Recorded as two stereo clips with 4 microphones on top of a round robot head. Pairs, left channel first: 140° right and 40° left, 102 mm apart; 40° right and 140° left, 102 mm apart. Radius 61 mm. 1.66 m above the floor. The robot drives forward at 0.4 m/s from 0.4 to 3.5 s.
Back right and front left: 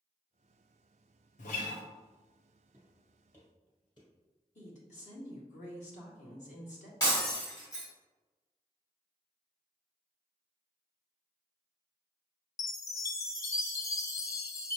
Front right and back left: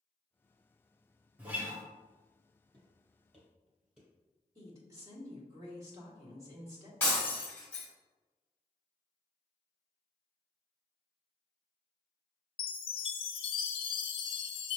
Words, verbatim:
He'd send you gray stockings instead.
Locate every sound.
1.4 s a guitar: 145° right, 0.9 m; by 1.8 s 150° right, 1.1 m
2.7 s footsteps: 5° right, 1.7 m; by 4.2 s 140° right, 2.0 m
4.5 s a woman speaking: 160° right, 1.6 m
7.0 s breaking glass: 105° right, 1.1 m
12.6 s a chime: 80° right, 0.5 m